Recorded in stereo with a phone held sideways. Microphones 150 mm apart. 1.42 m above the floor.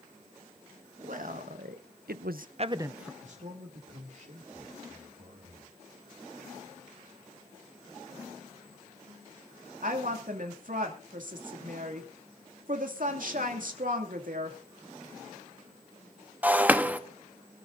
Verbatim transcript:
Well, it was evident from the storm would become shaky. I want them in front, persisted Mary, for the sun shines stronger there.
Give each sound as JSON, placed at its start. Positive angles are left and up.
{"t": 1.0, "sound": "a man speaking", "side_deg": -60, "distance_m": 1.8}
{"t": 3.2, "sound": "a man speaking", "side_deg": -55, "distance_m": 2.5}
{"t": 9.8, "sound": "a woman speaking", "side_deg": -60, "distance_m": 2.5}
{"t": 16.4, "sound": "breaking glass", "side_deg": -10, "distance_m": 0.9}